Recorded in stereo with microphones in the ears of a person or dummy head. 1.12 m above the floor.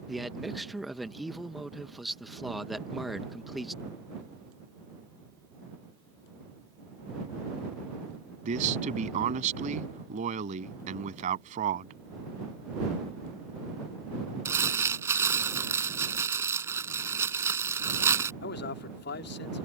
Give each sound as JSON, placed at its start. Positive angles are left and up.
{"t": 0.1, "sound": "a man speaking", "side_deg": 5}
{"t": 8.4, "sound": "a man speaking", "side_deg": -40}
{"t": 14.4, "sound": "crumpling", "side_deg": -10}
{"t": 18.4, "sound": "a man speaking", "side_deg": 55}